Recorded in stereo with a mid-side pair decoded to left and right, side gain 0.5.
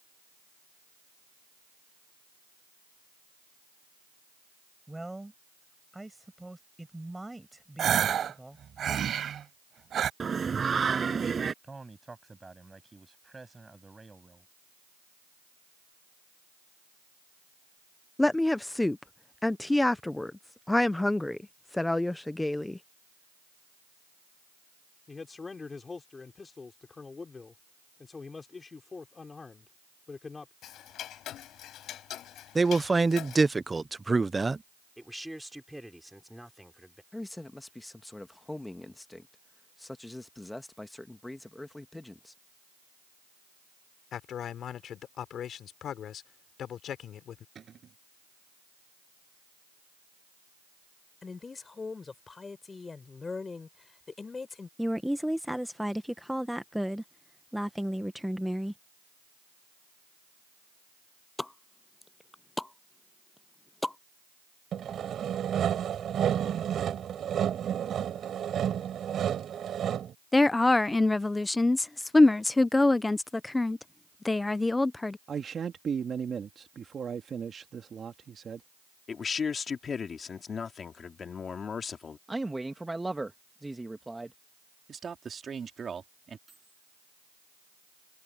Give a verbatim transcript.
Well, I suppose it might be possible. Tony talks about him like he was president of the railroad. Let me have soup and tea afterwards. I am hungry, said Alyosha gaily. He had surrendered his holster and pistols to Colonel Woodville, and so he must issue forth unarmed, but it could not be. They will find it difficult to prove that. It was sheer stupidity, since nothing could have been. Harry said it must be some sort of homing instinct, such as is possessed by certain breeds of earthly pigeons. After I monitored the operation's progress, double-checking it with... And in these homes of piety and learning, the inmates... In you are easily satisfied if you call that good, laughingly returned Mary. There are, in revolutions, swimmers who go against the current. They are the old party. I shan't be many minutes before I finish this lot, he said. It was sheer stupidity, since nothing could have been more merciful. I am waiting for my lover, Zizi replied. To stop the strange girl, and...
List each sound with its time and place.
4.9 s a man speaking: 10° right
7.8 s a gasp: 50° right
10.2 s singing: 35° right
11.6 s a man speaking: 20° right
18.2 s a woman speaking: 10° left
25.1 s a man speaking: 25° left
30.6 s ticking: 65° left
32.5 s a man speaking: 20° right
35.0 s a man speaking: straight ahead
37.1 s a man speaking: 10° left
44.1 s a man speaking: 55° left
47.5 s a cupboard door: 45° right
51.2 s a woman speaking: 25° left
54.8 s a woman speaking: straight ahead
61.4 s a pop: 10° left
64.7 s sawing: 50° right
70.3 s a woman speaking: 15° left
75.3 s a man speaking: 40° right
79.1 s a man speaking: 40° left
82.3 s a man speaking: 10° right
84.9 s a man speaking: 35° right
86.5 s a microwave: 25° right